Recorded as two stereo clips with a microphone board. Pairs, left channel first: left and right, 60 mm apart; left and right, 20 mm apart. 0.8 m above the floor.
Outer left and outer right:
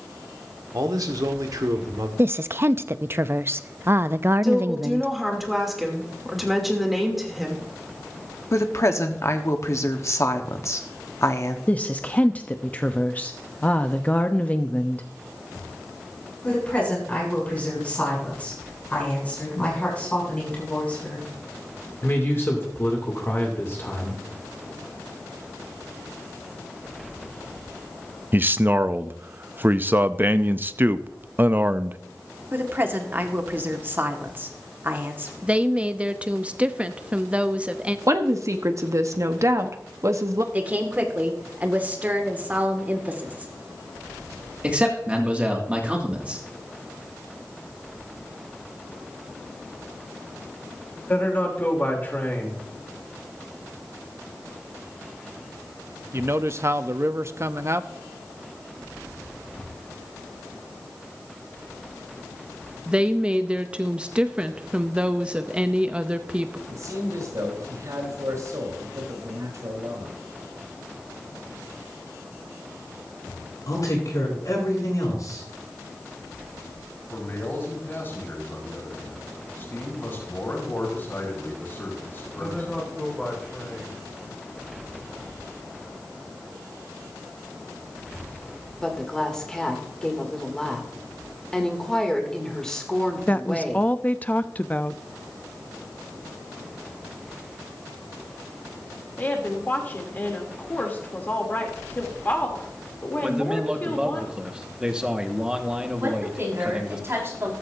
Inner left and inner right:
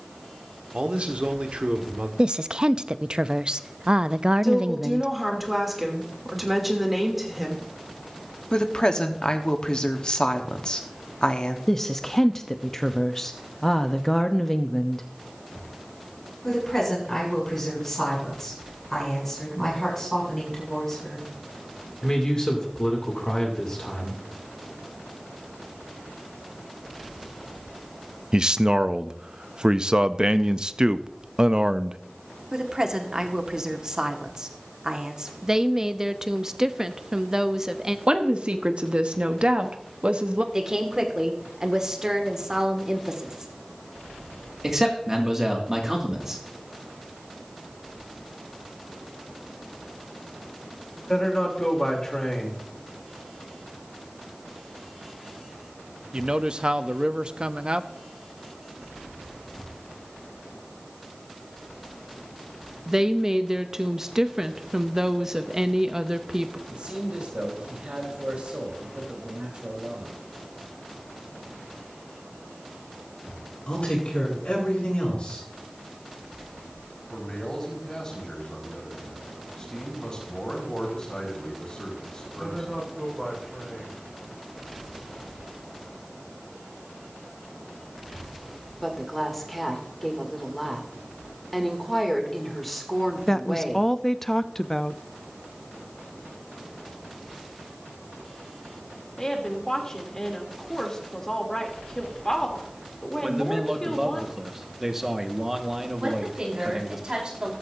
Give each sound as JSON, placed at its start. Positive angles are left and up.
{"t": 0.7, "sound": "a man speaking", "side_deg": -75, "distance_m": 1.7}
{"t": 2.2, "sound": "a woman speaking", "side_deg": -40, "distance_m": 0.5}
{"t": 4.4, "sound": "a woman speaking", "side_deg": 0, "distance_m": 3.0}
{"t": 8.5, "sound": "a woman speaking", "side_deg": 50, "distance_m": 1.3}
{"t": 11.7, "sound": "a woman speaking", "side_deg": 25, "distance_m": 0.8}
{"t": 16.4, "sound": "a woman speaking", "side_deg": 20, "distance_m": 7.5}
{"t": 22.0, "sound": "a man speaking", "side_deg": 40, "distance_m": 2.5}
{"t": 28.3, "sound": "a man speaking", "side_deg": -35, "distance_m": 0.6}
{"t": 32.5, "sound": "a woman speaking", "side_deg": -35, "distance_m": 1.8}
{"t": 35.4, "sound": "a woman speaking", "side_deg": -20, "distance_m": 0.7}
{"t": 38.1, "sound": "a woman speaking", "side_deg": -55, "distance_m": 1.1}
{"t": 40.5, "sound": "a woman speaking", "side_deg": -25, "distance_m": 2.0}
{"t": 44.6, "sound": "a man speaking", "side_deg": -20, "distance_m": 2.0}
{"t": 51.1, "sound": "a man speaking", "side_deg": 30, "distance_m": 3.0}
{"t": 56.1, "sound": "a man speaking", "side_deg": -45, "distance_m": 0.7}
{"t": 62.9, "sound": "a woman speaking", "side_deg": -20, "distance_m": 0.6}
{"t": 66.7, "sound": "a man speaking", "side_deg": -60, "distance_m": 5.0}
{"t": 73.7, "sound": "a man speaking", "side_deg": 65, "distance_m": 9.0}
{"t": 77.1, "sound": "a man speaking", "side_deg": 35, "distance_m": 5.0}
{"t": 82.4, "sound": "a man speaking", "side_deg": 10, "distance_m": 8.0}
{"t": 88.8, "sound": "a woman speaking", "side_deg": 10, "distance_m": 2.5}
{"t": 93.3, "sound": "a woman speaking", "side_deg": 25, "distance_m": 0.6}
{"t": 99.2, "sound": "a woman speaking", "side_deg": 30, "distance_m": 3.0}
{"t": 103.2, "sound": "a man speaking", "side_deg": -15, "distance_m": 1.5}
{"t": 106.0, "sound": "a woman speaking", "side_deg": -40, "distance_m": 5.5}